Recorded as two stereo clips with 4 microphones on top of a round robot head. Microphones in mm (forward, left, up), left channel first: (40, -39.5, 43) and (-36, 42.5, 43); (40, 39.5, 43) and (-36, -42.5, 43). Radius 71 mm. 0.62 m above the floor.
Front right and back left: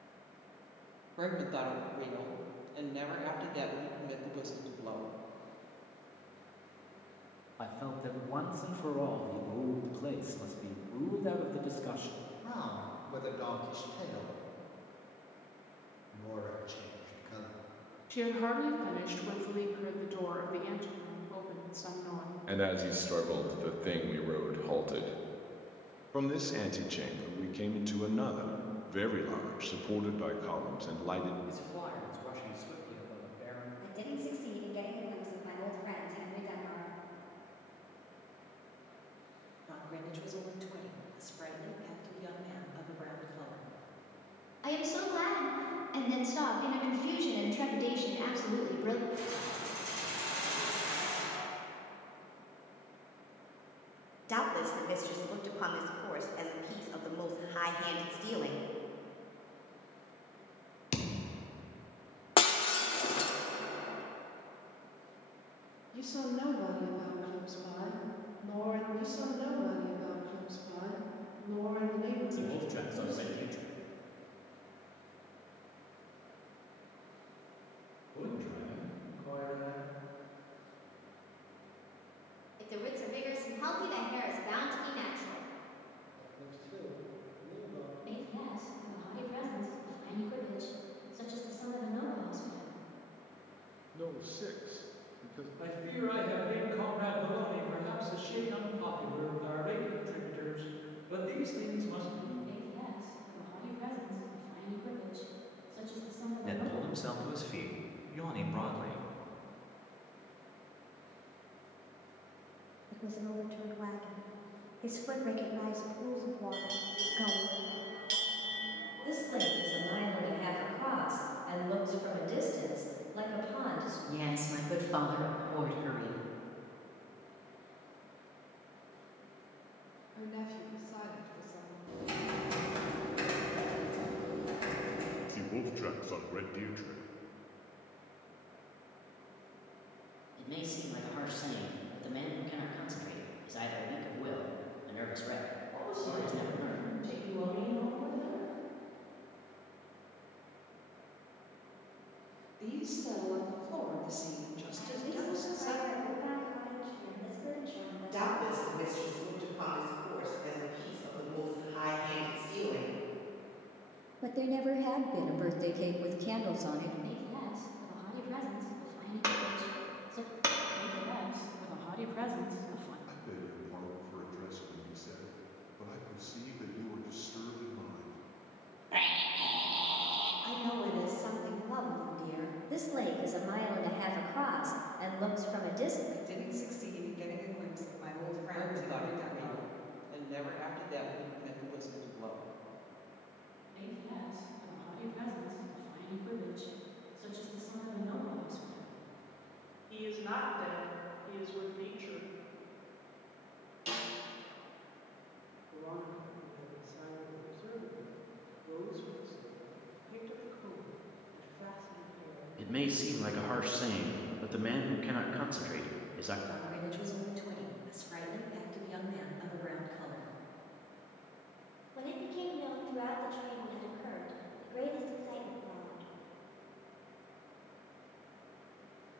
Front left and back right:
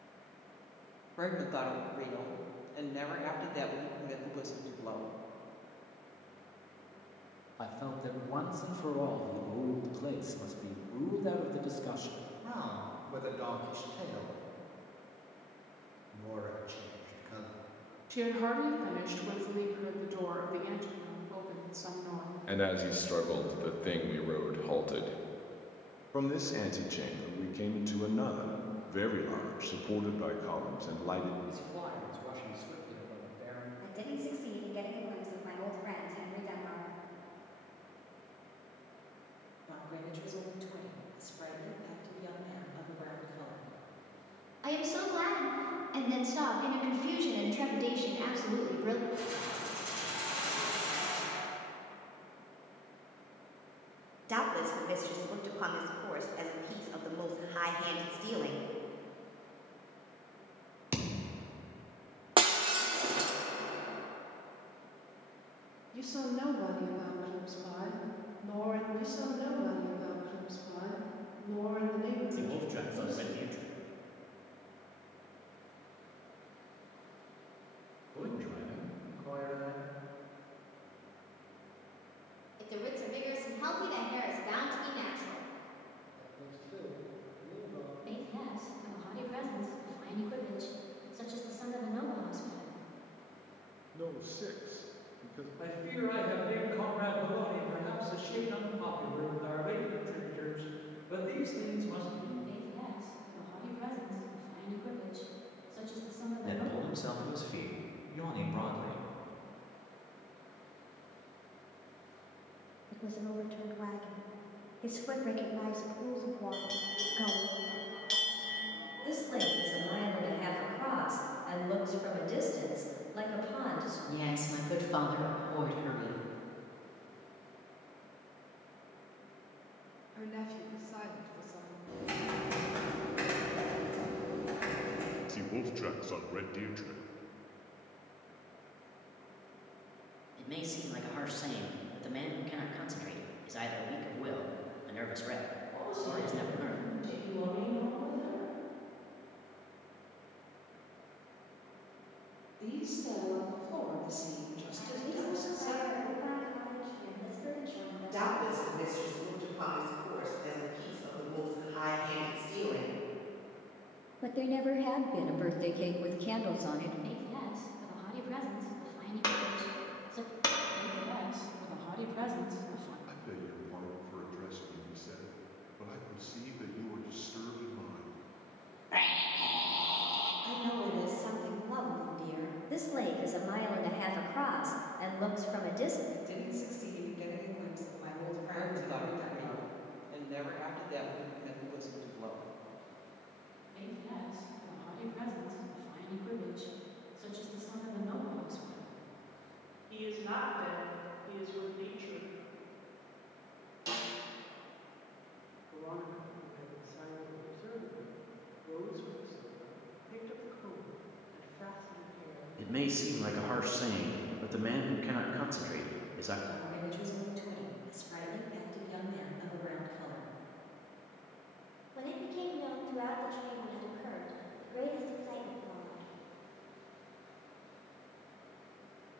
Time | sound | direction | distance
1.2 | a woman speaking | 110° left | 0.8 m
7.6 | a man speaking | 15° left | 0.8 m
12.4 | a man speaking | 80° right | 1.1 m
18.1 | a woman speaking | 95° right | 0.7 m
22.5 | a man speaking | 95° left | 0.5 m
26.1 | a man speaking | 35° left | 0.7 m
31.5 | a man speaking | 100° right | 1.1 m
33.8 | a woman speaking | 15° right | 1.5 m
39.7 | a woman speaking | 45° left | 1.7 m
44.6 | a woman speaking | 90° right | 1.3 m
49.1 | keys jangling | 145° left | 2 m
54.3 | a woman speaking | 90° right | 0.9 m
60.9 | a thud | 60° right | 0.7 m
62.4 | breaking glass | 90° right | 0.6 m
65.9 | a woman speaking | 40° right | 0.9 m
69.0 | a woman speaking | 95° left | 1.6 m
72.3 | a man speaking | 80° right | 1.0 m
78.1 | a man speaking | 50° right | 2.0 m
82.6 | a woman speaking | 10° left | 1.7 m
86.2 | a man speaking | 120° left | 2 m
88.1 | a woman speaking | 50° right | 1.9 m
93.9 | a man speaking | 175° right | 0.5 m
95.6 | a man speaking | 115° left | 1.9 m
102.5 | a woman speaking | 140° left | 2 m
106.4 | a man speaking | 35° left | 1.0 m
112.9 | a woman speaking | 100° left | 1.0 m
116.5 | a bell | 130° left | 0.7 m
119.0 | a woman speaking | 135° left | 2.5 m
124.1 | a woman speaking | 70° left | 0.8 m
130.2 | a woman speaking | 30° right | 0.7 m
131.9 | typing on a keyboard | 155° left | 1.5 m
135.3 | a man speaking | 20° right | 0.6 m
140.4 | a man speaking | 40° right | 1.3 m
145.7 | a woman speaking | 70° left | 2 m
152.6 | a woman speaking | 40° left | 2 m
154.8 | a woman speaking | straight ahead | 1.7 m
158.1 | a woman speaking | 170° left | 2.5 m
164.2 | a woman speaking | 105° left | 0.7 m
167.0 | a woman speaking | 120° left | 1.2 m
169.2 | a clunk | 85° left | 1.4 m
170.8 | a woman speaking | 160° right | 0.8 m
173.1 | a man speaking | 20° right | 1.1 m
178.9 | a scream | 105° left | 1.0 m
180.4 | a woman speaking | 115° right | 1.2 m
182.7 | a woman speaking | 95° left | 0.9 m
186.1 | a woman speaking | 45° left | 1.8 m
188.5 | a woman speaking | straight behind | 1.3 m
193.8 | a woman speaking | 145° left | 2 m
199.9 | a woman speaking | 140° right | 1.8 m
203.9 | a snare drum | 165° left | 1.6 m
205.7 | a woman speaking | 115° left | 1.2 m
212.6 | a man speaking | 165° right | 0.7 m
216.5 | a woman speaking | 50° left | 2 m
221.9 | a woman speaking | 5° left | 1.3 m